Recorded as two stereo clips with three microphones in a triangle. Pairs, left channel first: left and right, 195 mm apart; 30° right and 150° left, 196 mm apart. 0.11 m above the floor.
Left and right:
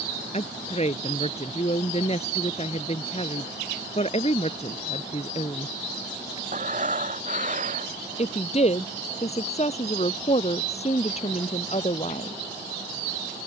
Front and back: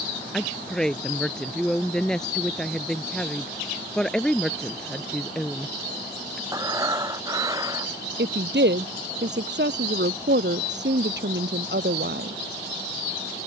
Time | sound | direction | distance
0.3 | a woman speaking | 55° left | ?
6.5 | breathing | 140° right | ?
8.2 | a woman speaking | 140° left | ?